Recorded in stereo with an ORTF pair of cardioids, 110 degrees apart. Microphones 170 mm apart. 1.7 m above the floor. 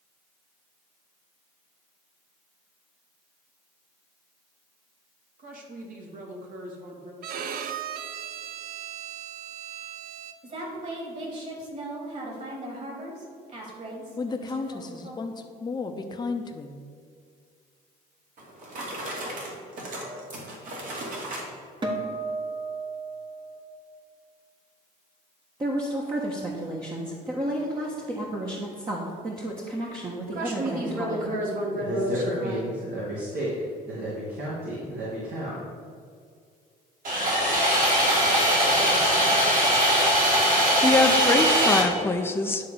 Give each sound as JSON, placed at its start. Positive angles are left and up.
{"t": 5.4, "sound": "a woman speaking", "azimuth_deg": -55, "distance_m": 2.5}
{"t": 7.2, "sound": "a violin", "azimuth_deg": -65, "distance_m": 0.7}
{"t": 10.4, "sound": "a woman speaking", "azimuth_deg": -45, "distance_m": 3.5}
{"t": 14.2, "sound": "a woman speaking", "azimuth_deg": 25, "distance_m": 0.9}
{"t": 18.4, "sound": "a drawer", "azimuth_deg": -60, "distance_m": 2.5}
{"t": 21.8, "sound": "a guitar", "azimuth_deg": -30, "distance_m": 1.4}
{"t": 25.6, "sound": "a woman speaking", "azimuth_deg": -25, "distance_m": 1.3}
{"t": 30.3, "sound": "a woman speaking", "azimuth_deg": -60, "distance_m": 2.5}
{"t": 31.8, "sound": "a man speaking", "azimuth_deg": -65, "distance_m": 2.5}
{"t": 37.0, "sound": "sawing", "azimuth_deg": -60, "distance_m": 4.0}
{"t": 40.8, "sound": "a woman speaking", "azimuth_deg": 15, "distance_m": 0.7}